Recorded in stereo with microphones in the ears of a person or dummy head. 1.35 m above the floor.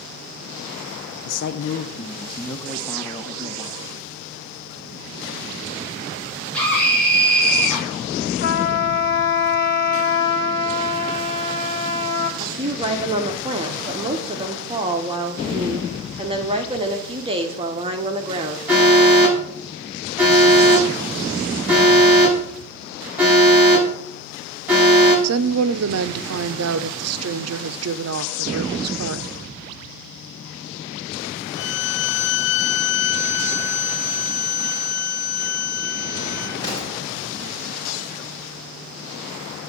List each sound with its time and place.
1.2 s a man speaking: 65° left (ahead or behind), 0.7 m; by 4.1 s 10° right (ahead or behind), 1.4 m
6.5 s a scream: 10° left (ahead or behind), 3 m
8.4 s a trumpet: 50° left (ahead or behind), 1.0 m
12.4 s a woman speaking: 25° right (ahead or behind), 1.1 m
18.7 s an alarm: 10° right (ahead or behind), 6.5 m
25.2 s a woman speaking: 80° right, 0.6 m
31.6 s a violin: 80° left, 1.6 m
36.6 s an explosion: 25° left (ahead or behind), 3.5 m